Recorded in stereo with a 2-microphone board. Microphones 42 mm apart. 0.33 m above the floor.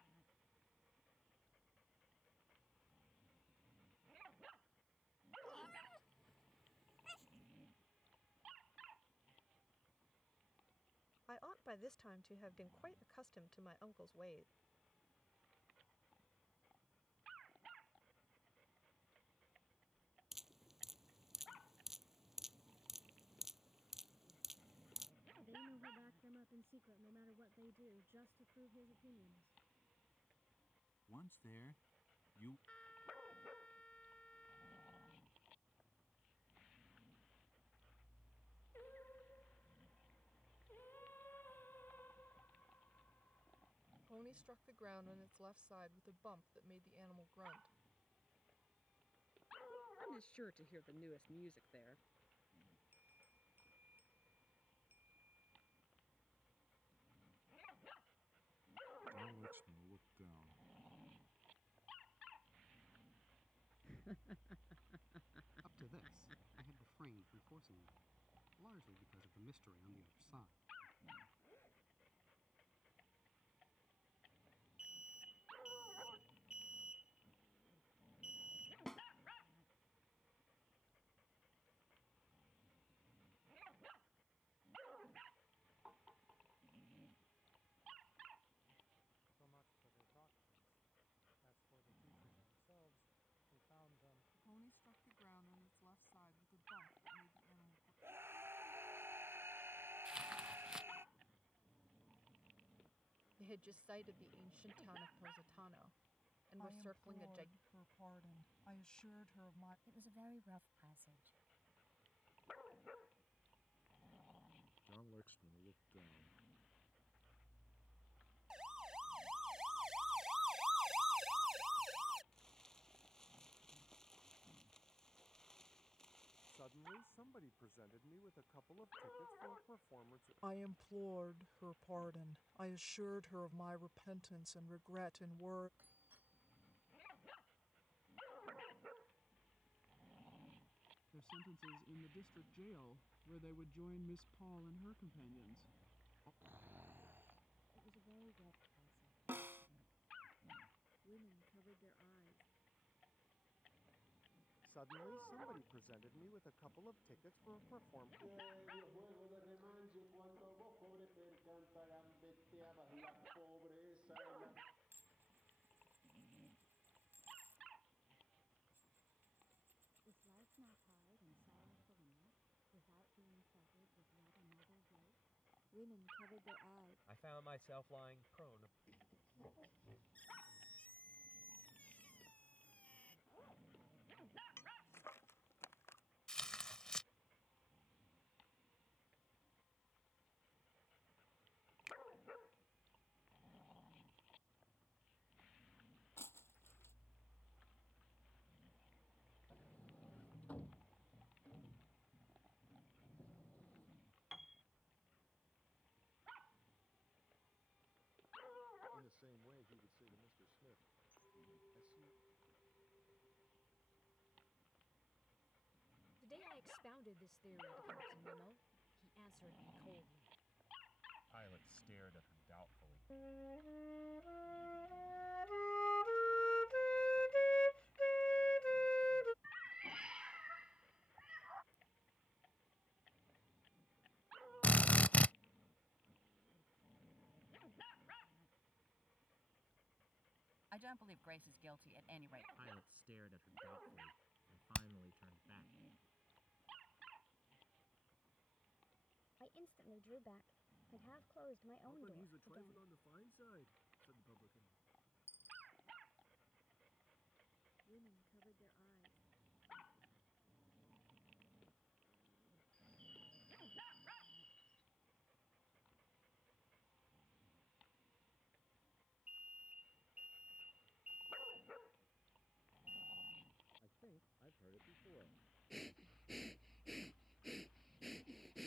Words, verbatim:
I ought by this time to have been quite accustomed to my uncle's ways. They know he'll back them up in secret no matter what they do, just to prove his opinions. Once there, you... Pony struck the ground on its left side with a bump that made the animal grunt. I'm just sure to hear the newest music there. Now let's look down. Up to this, I had refrained from forcing it, largely because of the mystery on the other side. The pony struck the ground on its left side with a bump that made the animal grunt. They had just sighted the ancient town of Positano and were circling a gig. Her pardon. I assured her of my... It was a very rough passage. John Lexman looked down. Suddenly, somebody presented me with a couple of tickets for a performance. I implored her pardon. I assured her of my repentance and regret in work. Their sentences in the district jail, where they would join Miss Paul and her companions. It was a very rough passage. Women covered their eyes. Suddenly, somebody presented me with a couple of tickets for a performance. Is life not hard and sorrowful enough without being suffered with yet another yoke? Women covered their eyes. I found myself lying prone. In the same way, he would say to Mister Smith, I see. The day I expounded this theory to Captain Nemo, he answered me coldly. Pilot stared at her doubtfully. I don't believe Grace is guilty at any rate. Pilot stared at her doubtfully and finally turned back. I instantly drew back and half closed my own door. He's a trifle on the fine side, said the publican. Women covered their eyes. I think I've heard it before.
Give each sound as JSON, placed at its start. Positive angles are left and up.
{"t": 5.4, "sound": "a cat meowing", "side_deg": 20}
{"t": 11.3, "sound": "a woman speaking", "side_deg": 15}
{"t": 20.3, "sound": "dripping", "side_deg": -10}
{"t": 25.4, "sound": "a woman speaking", "side_deg": -70}
{"t": 31.1, "sound": "a man speaking", "side_deg": 60}
{"t": 32.7, "sound": "a trumpet", "side_deg": 30}
{"t": 38.7, "sound": "singing", "side_deg": 60}
{"t": 44.0, "sound": "a woman speaking", "side_deg": -30}
{"t": 49.7, "sound": "a woman speaking", "side_deg": 30}
{"t": 52.9, "sound": "a bell", "side_deg": -50}
{"t": 59.1, "sound": "a man speaking", "side_deg": -55}
{"t": 63.8, "sound": "laughter", "side_deg": 20}
{"t": 65.6, "sound": "a man speaking", "side_deg": -20}
{"t": 71.4, "sound": "a zipper", "side_deg": 70}
{"t": 74.8, "sound": "an alarm", "side_deg": -20}
{"t": 78.9, "sound": "a snare drum", "side_deg": 5}
{"t": 85.8, "sound": "tapping", "side_deg": -15}
{"t": 89.4, "sound": "a man speaking", "side_deg": 60}
{"t": 94.3, "sound": "a woman speaking", "side_deg": 55}
{"t": 98.0, "sound": "a scream", "side_deg": -75}
{"t": 100.0, "sound": "tearing paper", "side_deg": -15}
{"t": 103.4, "sound": "a woman speaking", "side_deg": -30}
{"t": 106.6, "sound": "a woman speaking", "side_deg": 20}
{"t": 109.9, "sound": "a woman speaking", "side_deg": -55}
{"t": 114.9, "sound": "a man speaking", "side_deg": 50}
{"t": 118.5, "sound": "a siren", "side_deg": -20}
{"t": 122.3, "sound": "crumpling", "side_deg": 10}
{"t": 126.5, "sound": "a man speaking", "side_deg": 60}
{"t": 130.4, "sound": "a woman speaking", "side_deg": -5}
{"t": 135.8, "sound": "a doorbell", "side_deg": -50}
{"t": 141.1, "sound": "a woman speaking", "side_deg": 20}
{"t": 146.4, "sound": "snoring", "side_deg": -55}
{"t": 147.8, "sound": "a woman speaking", "side_deg": 5}
{"t": 149.3, "sound": "a snare drum", "side_deg": -65}
{"t": 151.0, "sound": "a woman speaking", "side_deg": 55}
{"t": 154.7, "sound": "a man speaking", "side_deg": 35}
{"t": 158.2, "sound": "laughter", "side_deg": -30}
{"t": 164.9, "sound": "dishes clattering", "side_deg": -60}
{"t": 170.1, "sound": "a woman speaking", "side_deg": -60}
{"t": 175.7, "sound": "a woman speaking", "side_deg": -10}
{"t": 177.1, "sound": "a man speaking", "side_deg": 35}
{"t": 178.9, "sound": "a squeak", "side_deg": 35}
{"t": 183.3, "sound": "a zipper", "side_deg": 70}
{"t": 184.6, "sound": "footsteps", "side_deg": 85}
{"t": 186.3, "sound": "tearing paper", "side_deg": 20}
{"t": 191.9, "sound": "a finger snap", "side_deg": -10}
{"t": 196.2, "sound": "breaking glass", "side_deg": 85}
{"t": 199.5, "sound": "a sliding door", "side_deg": 35}
{"t": 204.3, "sound": "a piano", "side_deg": -5}
{"t": 208.9, "sound": "a man speaking", "side_deg": -35}
{"t": 211.1, "sound": "a clink", "side_deg": 35}
{"t": 216.2, "sound": "a woman speaking", "side_deg": 10}
{"t": 221.3, "sound": "a man speaking", "side_deg": 30}
{"t": 223.1, "sound": "a flute", "side_deg": 30}
{"t": 229.4, "sound": "a cat meowing", "side_deg": -25}
{"t": 231.7, "sound": "a ringtone", "side_deg": -55}
{"t": 234.6, "sound": "a drill", "side_deg": 40}
{"t": 240.7, "sound": "a woman speaking", "side_deg": -45}
{"t": 242.6, "sound": "a man speaking", "side_deg": -35}
{"t": 244.8, "sound": "hammering", "side_deg": 30}
{"t": 249.4, "sound": "a woman speaking", "side_deg": 35}
{"t": 251.9, "sound": "a man speaking", "side_deg": 45}
{"t": 255.3, "sound": "a dropped coin", "side_deg": 65}
{"t": 257.9, "sound": "a woman speaking", "side_deg": 70}
{"t": 262.7, "sound": "a bird", "side_deg": 25}
{"t": 269.3, "sound": "an alarm", "side_deg": -30}
{"t": 273.8, "sound": "a man speaking", "side_deg": 65}
{"t": 275.7, "sound": "breathing", "side_deg": 5}